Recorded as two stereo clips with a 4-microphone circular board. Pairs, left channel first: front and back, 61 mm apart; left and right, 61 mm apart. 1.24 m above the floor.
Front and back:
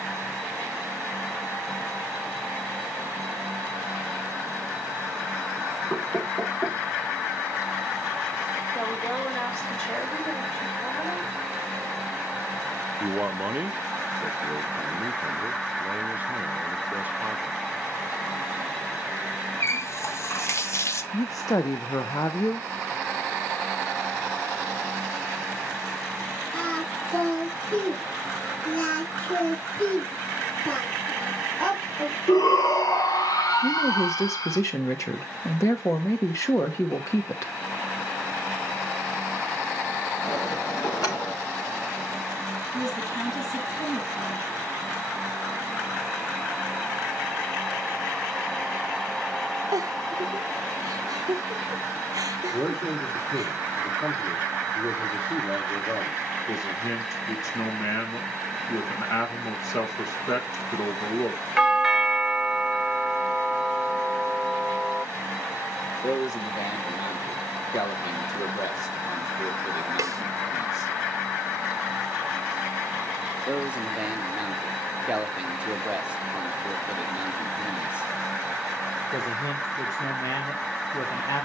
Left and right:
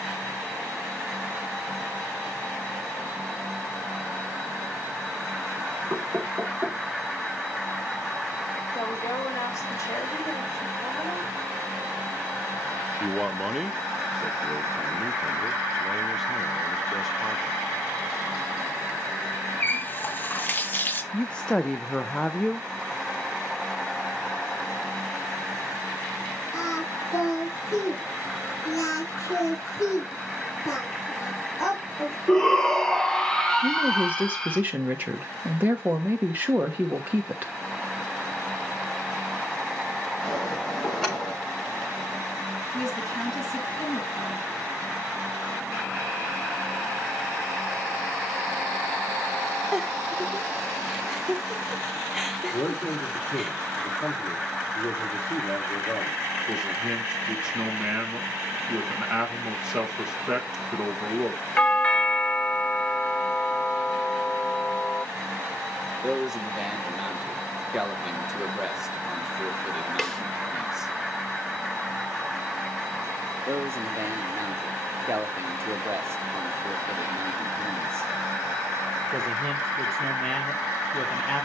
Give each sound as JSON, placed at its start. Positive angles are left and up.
{"t": 5.9, "sound": "knocking", "azimuth_deg": -50, "distance_m": 3.5}
{"t": 8.8, "sound": "a woman speaking", "azimuth_deg": 55, "distance_m": 3.0}
{"t": 13.0, "sound": "a man speaking", "azimuth_deg": -175, "distance_m": 0.6}
{"t": 19.6, "sound": "a running tap", "azimuth_deg": 35, "distance_m": 0.7}
{"t": 21.1, "sound": "a woman speaking", "azimuth_deg": 15, "distance_m": 0.5}
{"t": 26.5, "sound": "singing", "azimuth_deg": 60, "distance_m": 3.5}
{"t": 32.3, "sound": "a shout", "azimuth_deg": 10, "distance_m": 0.8}
{"t": 33.6, "sound": "a woman speaking", "azimuth_deg": -30, "distance_m": 1.4}
{"t": 40.2, "sound": "a bell", "azimuth_deg": 5, "distance_m": 5.0}
{"t": 42.7, "sound": "a woman speaking", "azimuth_deg": 5, "distance_m": 6.5}
{"t": 49.7, "sound": "a giggle", "azimuth_deg": -175, "distance_m": 0.6}
{"t": 52.5, "sound": "a man speaking", "azimuth_deg": 55, "distance_m": 1.4}
{"t": 56.5, "sound": "a man speaking", "azimuth_deg": -15, "distance_m": 1.7}
{"t": 61.6, "sound": "a doorbell", "azimuth_deg": 110, "distance_m": 0.5}
{"t": 66.0, "sound": "a man speaking", "azimuth_deg": -10, "distance_m": 1.2}
{"t": 70.0, "sound": "a snare drum", "azimuth_deg": 175, "distance_m": 0.7}
{"t": 73.5, "sound": "a man speaking", "azimuth_deg": -115, "distance_m": 0.8}
{"t": 79.1, "sound": "a man speaking", "azimuth_deg": 10, "distance_m": 1.2}